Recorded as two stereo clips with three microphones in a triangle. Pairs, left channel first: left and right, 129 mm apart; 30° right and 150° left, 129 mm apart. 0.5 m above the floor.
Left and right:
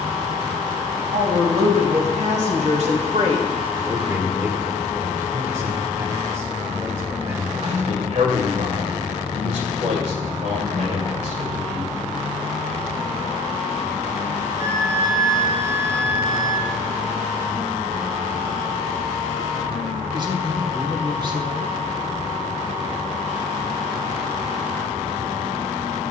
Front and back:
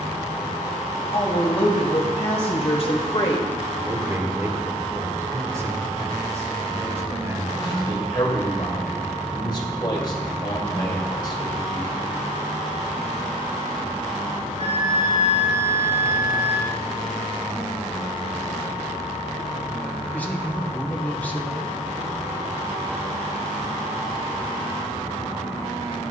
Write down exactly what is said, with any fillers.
All were loaded with passengers and freight. Okay, wait, hold on. Let me see the facts. Where's the facts? The Paragon was placed on mails for delivery. Is he really doing what he said?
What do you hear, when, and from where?
1.1 s a woman speaking: 65° right, 3 m
3.7 s a man speaking: 150° right, 1.3 m
7.6 s a man speaking: 80° right, 2.5 m
14.5 s a flute: 175° left, 4.5 m
20.1 s a man speaking: 95° right, 1.1 m